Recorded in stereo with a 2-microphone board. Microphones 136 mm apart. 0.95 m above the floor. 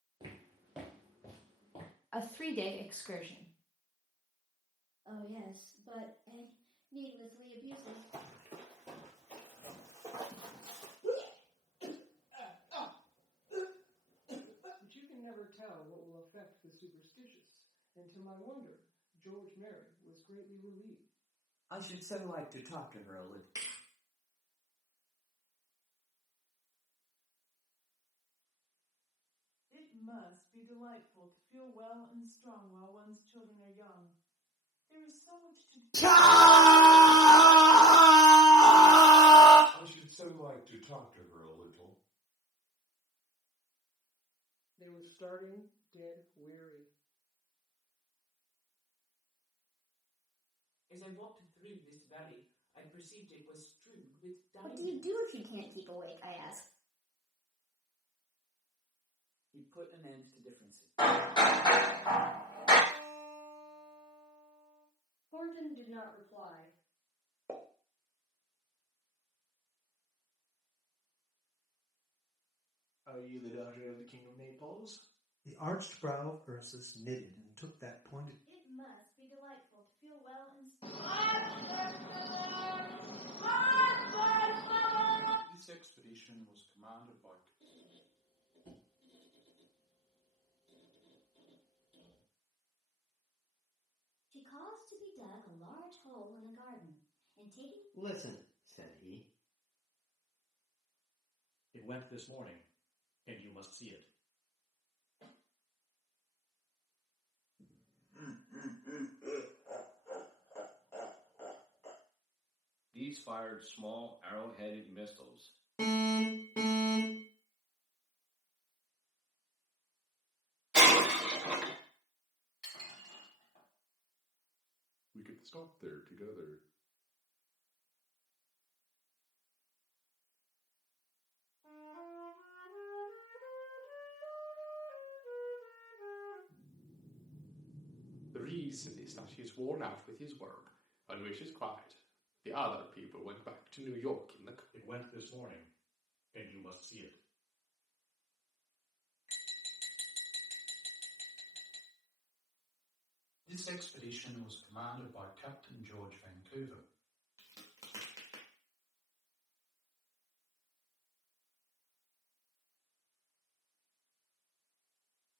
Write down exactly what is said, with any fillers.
A three-day excursion. Oh, yes, but Egg needlessly abuses. But you can never tell what will affect the superstitious, and to my wonder, George Mary was greatly relieved. I should so like to talk to her a little. It must be delightful to feel well and strong while one's children are young. There is so much to do. I should so like to talk to her a little. They were starting dead weary. As I walked through this valley, I perceived it was strewn with diamonds. What do you do if you can't keep awake, I asked. You put an end to differences. Thornton did not reply. Are you the daughter of the King of Naples? The arched brow of Ursus knitted and took that pointed... It must be delightful to feel well and strong. This expedition was commanded by... She caused to be dug a large hole in a garden, and taking... Listen, said he. It went this morning, and you must see it. These fired small arrow-headed missiles. We could stop there together. The reason is that he is worn out with his work and wishes quiet. The other people went back to New York in the... It went this morning, and you must see it. This expedition was commanded by Captain George Vancouver.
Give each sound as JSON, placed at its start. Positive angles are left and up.
{"t": 0.2, "sound": "footsteps", "side_deg": -35, "distance_m": 1.1}
{"t": 2.1, "sound": "a woman speaking", "side_deg": 10, "distance_m": 0.5}
{"t": 5.0, "sound": "a woman speaking", "side_deg": -30, "distance_m": 0.7}
{"t": 7.7, "sound": "running footsteps", "side_deg": -35, "distance_m": 1.1}
{"t": 11.0, "sound": "a shout", "side_deg": 50, "distance_m": 1.4}
{"t": 14.8, "sound": "a woman speaking", "side_deg": 70, "distance_m": 1.1}
{"t": 21.7, "sound": "a man speaking", "side_deg": 25, "distance_m": 0.7}
{"t": 23.6, "sound": "a thud", "side_deg": -25, "distance_m": 0.8}
{"t": 29.7, "sound": "a woman speaking", "side_deg": 20, "distance_m": 2.0}
{"t": 35.9, "sound": "a scream", "side_deg": 30, "distance_m": 0.6}
{"t": 39.7, "sound": "a man speaking", "side_deg": 35, "distance_m": 1.8}
{"t": 44.8, "sound": "a woman speaking", "side_deg": 30, "distance_m": 0.6}
{"t": 50.9, "sound": "a woman speaking", "side_deg": 55, "distance_m": 1.6}
{"t": 54.6, "sound": "a woman speaking", "side_deg": -20, "distance_m": 0.6}
{"t": 59.5, "sound": "a man speaking", "side_deg": -15, "distance_m": 0.9}
{"t": 61.0, "sound": "hammering", "side_deg": 30, "distance_m": 1.2}
{"t": 62.9, "sound": "a guitar", "side_deg": -30, "distance_m": 0.7}
{"t": 65.3, "sound": "a woman speaking", "side_deg": 55, "distance_m": 1.3}
{"t": 67.5, "sound": "a pop", "side_deg": -15, "distance_m": 0.5}
{"t": 73.1, "sound": "a man speaking", "side_deg": 25, "distance_m": 0.7}
{"t": 75.5, "sound": "a man speaking", "side_deg": 20, "distance_m": 0.7}
{"t": 78.5, "sound": "a woman speaking", "side_deg": 65, "distance_m": 1.7}
{"t": 80.8, "sound": "a shout", "side_deg": 45, "distance_m": 0.6}
{"t": 85.5, "sound": "a man speaking", "side_deg": 5, "distance_m": 0.8}
{"t": 87.6, "sound": "a squeak", "side_deg": 45, "distance_m": 2.0}
{"t": 94.3, "sound": "a woman speaking", "side_deg": 55, "distance_m": 1.7}
{"t": 97.9, "sound": "a man speaking", "side_deg": 60, "distance_m": 0.5}
{"t": 101.7, "sound": "a man speaking", "side_deg": 50, "distance_m": 0.7}
{"t": 105.2, "sound": "a snare drum", "side_deg": 50, "distance_m": 1.9}
{"t": 107.6, "sound": "laughter", "side_deg": 15, "distance_m": 0.8}
{"t": 112.9, "sound": "a man speaking", "side_deg": -5, "distance_m": 0.8}
{"t": 115.8, "sound": "an alarm", "side_deg": 20, "distance_m": 1.1}
{"t": 120.7, "sound": "breaking glass", "side_deg": -5, "distance_m": 0.6}
{"t": 122.6, "sound": "dishes clattering", "side_deg": 80, "distance_m": 1.6}
{"t": 125.1, "sound": "a man speaking", "side_deg": 0, "distance_m": 0.6}
{"t": 131.6, "sound": "a flute", "side_deg": 55, "distance_m": 1.8}
{"t": 136.5, "sound": "breathing", "side_deg": 65, "distance_m": 1.0}
{"t": 138.3, "sound": "a man speaking", "side_deg": 0, "distance_m": 0.6}
{"t": 144.7, "sound": "a man speaking", "side_deg": 50, "distance_m": 1.4}
{"t": 149.3, "sound": "tapping", "side_deg": 55, "distance_m": 0.6}
{"t": 153.5, "sound": "a man speaking", "side_deg": 45, "distance_m": 2.0}
{"t": 157.4, "sound": "a crack", "side_deg": -20, "distance_m": 0.7}